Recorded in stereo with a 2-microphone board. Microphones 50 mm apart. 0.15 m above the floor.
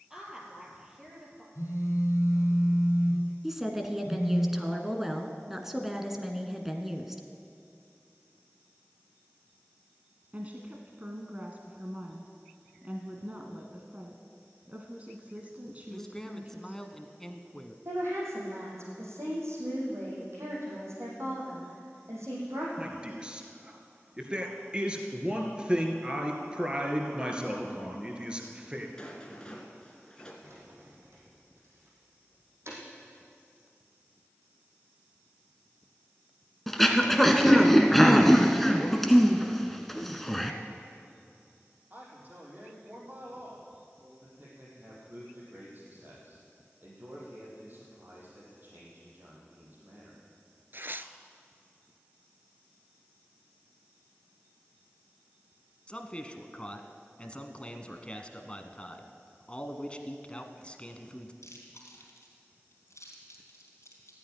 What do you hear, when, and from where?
0.1 s a woman speaking: 10° right (ahead or behind), 4 m
1.6 s a phone buzzing: 70° left (ahead or behind), 4.5 m
3.4 s a woman speaking: 5° right (ahead or behind), 1.6 m
10.3 s a woman speaking: 30° right (ahead or behind), 1.4 m
15.9 s a man speaking: 10° left (ahead or behind), 1.1 m
17.9 s a woman speaking: 65° right (ahead or behind), 6 m
22.8 s a man speaking: 20° right (ahead or behind), 2 m
29.0 s a rattle: 15° left (ahead or behind), 2.5 m
30.4 s keys jangling: 60° right (ahead or behind), 5 m
36.7 s throat clearing: 5° left (ahead or behind), 1.3 m
41.9 s a man speaking: 40° right (ahead or behind), 5 m
44.2 s a man speaking: 40° right (ahead or behind), 5.5 m
50.7 s tearing paper: 45° right (ahead or behind), 0.7 m
55.9 s a man speaking: 25° left (ahead or behind), 1.2 m
61.4 s chewing: 70° left (ahead or behind), 4 m